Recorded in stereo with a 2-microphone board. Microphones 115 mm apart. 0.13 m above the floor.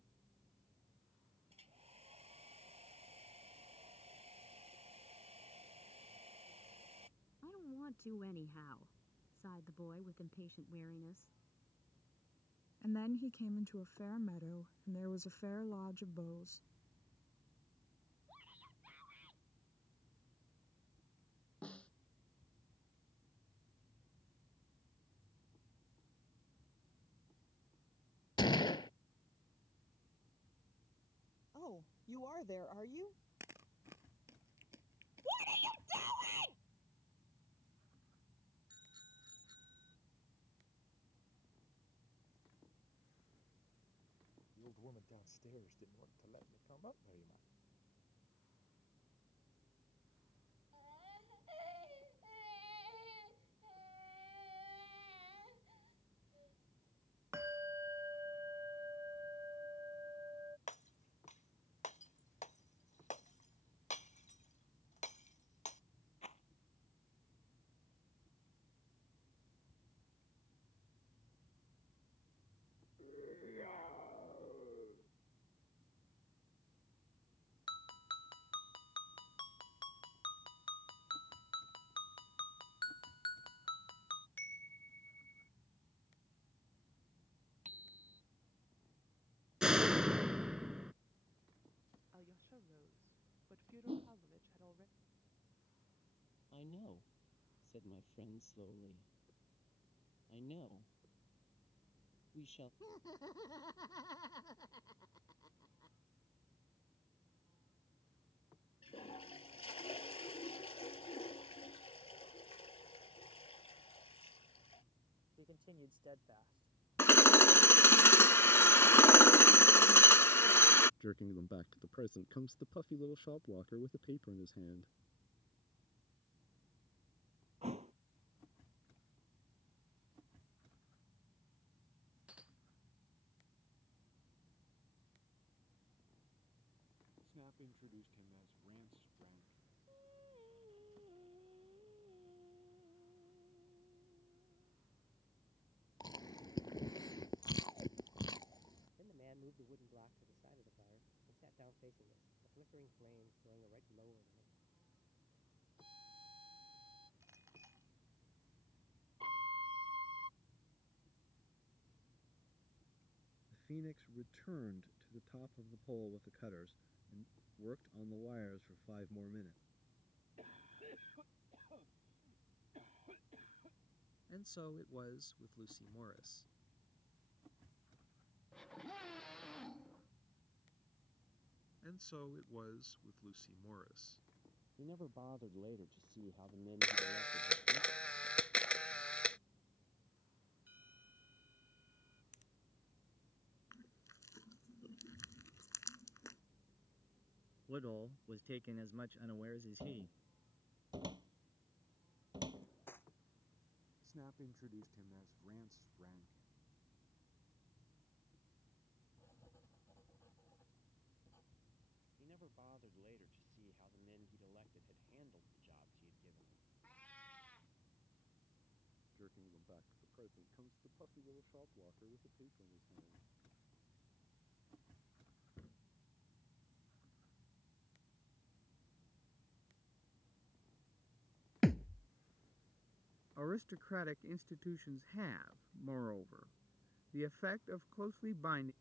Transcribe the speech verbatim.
I don't want to anyhow, sighed the boy with impatient weariness. And then he came into a fair meadow, and there was a fair lodge of boughs. What are you doing? Oh, you are there, are you? What are you doing? The old woman downstairs didn't want to let me come up very much. Alyosha rose, but Fyodor Pavlovich had already... I know, said my friend slowly. I know. We shall... He continued steadfast, jerking them back to the present comes the puffy little shop walker with a paper in his hand. Snap introduced him as Rance Rank. Then the man moved the wooden block to the side of the fire and sat down facing it, the flickering flames throwing a red glow over him. The phoenix returned to the top of the pole with the cutters and worked on the wires for five more minutes. And so it was with Lucy Morris. And so it was with Lucy Morris. He never bothered later to see how the men who elected him. Woodhull was taken as much unawares as he. Snap introduced him as Rance Rank. He never bothered later to see how the men he'd elected had handled the jobs he had given them. Jerking them back to the present comes the puffy little shop walker with a paper in his hand. Aristocratic institutions have, moreover, the effect of closely binding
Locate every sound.
1.5 s a hair dryer: 60° right (ahead or behind)
7.4 s a woman speaking: 20° left (ahead or behind)
12.8 s a woman speaking: 25° left (ahead or behind)
18.3 s a shout: 10° right (ahead or behind)
21.6 s a snare drum: 10° left (ahead or behind)
28.4 s a gunshot: 40° left (ahead or behind)
31.5 s a woman speaking: 30° left (ahead or behind)
33.4 s chewing: 25° right (ahead or behind)
35.2 s a shout: 20° right (ahead or behind)
38.7 s a bicycle bell: 35° right (ahead or behind)
44.6 s a man speaking: 75° left (ahead or behind)
50.7 s a baby crying: 50° right (ahead or behind)
57.3 s a bell: 20° right (ahead or behind)
60.7 s breaking glass: 75° left (ahead or behind)
66.2 s a rattle: 65° left (ahead or behind)
73.0 s a scream: 75° left (ahead or behind)
77.7 s a ringtone: 40° left (ahead or behind)
84.4 s a chime: 15° left (ahead or behind)
87.7 s a bicycle bell: 75° right (ahead or behind)
89.6 s a door slam: 5° right (ahead or behind)
92.1 s a woman speaking: 20° right (ahead or behind)
93.9 s a whoosh: 50° right (ahead or behind)
96.5 s a woman speaking: 60° left (ahead or behind)
102.8 s laughter: 30° left (ahead or behind)
108.8 s a toilet flushing: 55° left (ahead or behind)
115.4 s a man speaking: 40° right (ahead or behind)
117.0 s hammering: 20° left (ahead or behind)
121.0 s a man speaking: 40° left (ahead or behind)
127.6 s a thud: 65° right (ahead or behind)
132.3 s a clink: 10° right (ahead or behind)
137.2 s a man speaking: 50° right (ahead or behind)
139.9 s singing: 50° right (ahead or behind)
146.0 s chewing: 35° left (ahead or behind)
149.0 s a man speaking: 80° right
155.8 s a violin: 45° right (ahead or behind)
157.2 s a clink: 25° right (ahead or behind)
159.2 s a violin: 45° right (ahead or behind)
163.5 s a man speaking: 5° right (ahead or behind)
170.4 s a cough: 70° right (ahead or behind)
174.3 s a man speaking: 40° left (ahead or behind)
178.5 s a scream: 5° left (ahead or behind)
181.8 s a man speaking: 5° left (ahead or behind)
184.8 s a man speaking: 40° right (ahead or behind)
186.8 s a camera shutter: 10° left (ahead or behind)
190.7 s a bell: 15° right (ahead or behind)
192.3 s a pop: 80° left
193.7 s crushing: 25° left (ahead or behind)
197.7 s a man speaking: 15° right (ahead or behind)
199.8 s a cupboard door: 35° right (ahead or behind)
202.6 s cutlery clinking: 15° left (ahead or behind)
204.0 s a man speaking: 25° right (ahead or behind)
209.2 s writing: 20° left (ahead or behind)
212.2 s a man speaking: 80° right
216.8 s a cat meowing: 10° left (ahead or behind)
219.2 s a man speaking: 30° right (ahead or behind)
225.6 s a cupboard door: 20° left (ahead or behind)
231.6 s a thud: 5° left (ahead or behind)
233.4 s a man speaking: 25° right (ahead or behind)